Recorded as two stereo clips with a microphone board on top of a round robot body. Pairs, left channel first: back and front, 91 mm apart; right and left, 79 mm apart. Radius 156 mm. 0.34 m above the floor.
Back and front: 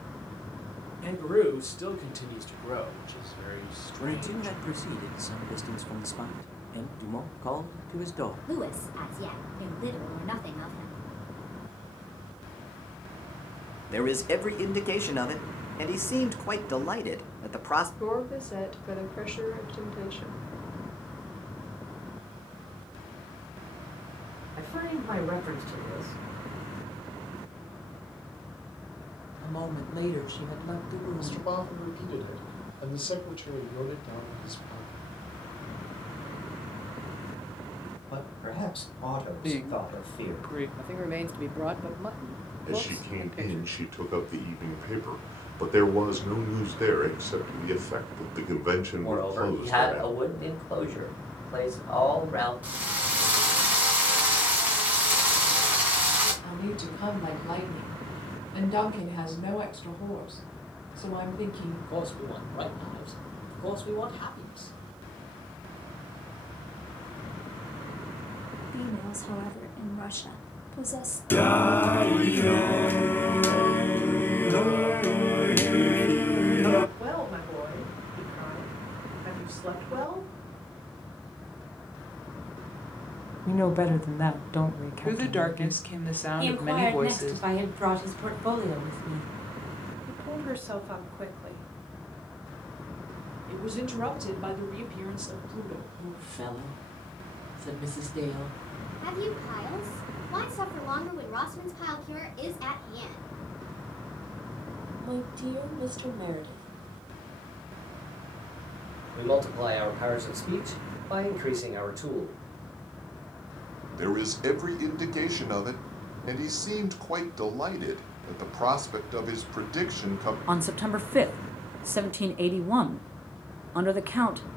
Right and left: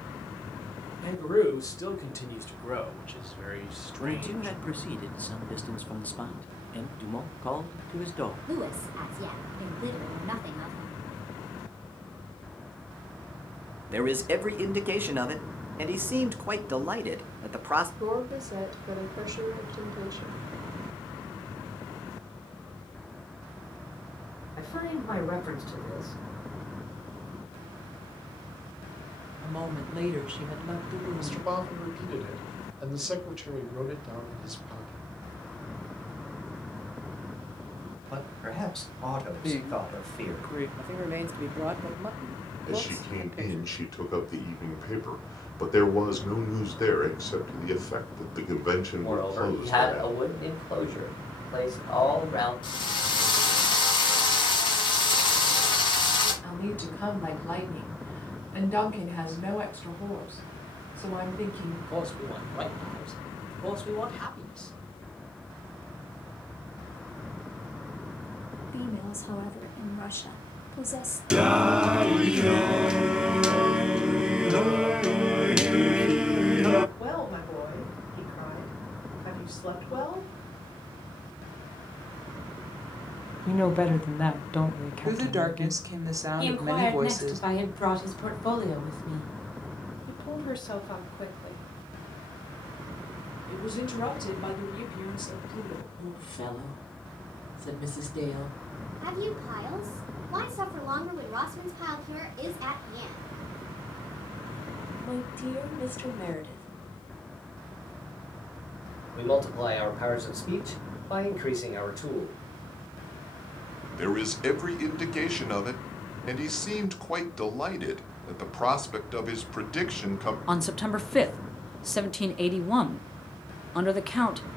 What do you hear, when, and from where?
1.0 s a man speaking: 115° right, 2.5 m; by 4.5 s 145° left, 1.8 m
4.0 s a man speaking: 145° right, 1.1 m
8.5 s a woman speaking: 135° left, 1.7 m
13.9 s a man speaking: 135° left, 1.1 m
18.0 s a woman speaking: 105° left, 1.7 m
24.6 s a man speaking: 55° right, 2.5 m
29.4 s a woman speaking: 165° left, 1.8 m
31.2 s a man speaking: 175° left, 2 m
38.1 s a man speaking: 170° right, 2.5 m
39.4 s a woman speaking: 115° right, 1.2 m
40.8 s a man speaking: 60° left, 0.9 m
42.7 s a man speaking: 55° right, 2.5 m
49.0 s a man speaking: 120° right, 3 m
52.6 s a drill: 75° right, 2.5 m
56.4 s a woman speaking: 155° right, 3 m
61.9 s a man speaking: 165° right, 2.5 m
68.7 s a woman speaking: 130° right, 1.9 m
71.3 s singing: 155° left, 0.7 m
77.0 s a woman speaking: 70° right, 3 m
83.5 s a woman speaking: 150° right, 1.0 m
85.0 s a woman speaking: 115° left, 1.4 m
86.4 s a woman speaking: 65° right, 2.5 m
90.1 s a woman speaking: 65° right, 2 m
93.5 s a woman speaking: 80° right, 2.5 m
96.0 s a woman speaking: 95° right, 3.5 m
99.0 s a woman speaking: 140° left, 1.9 m
105.0 s a woman speaking: 25° right, 1.6 m
109.2 s a man speaking: 50° right, 2.5 m
114.0 s a man speaking: 5° right, 1.4 m
120.5 s a man speaking: 5° right, 1.0 m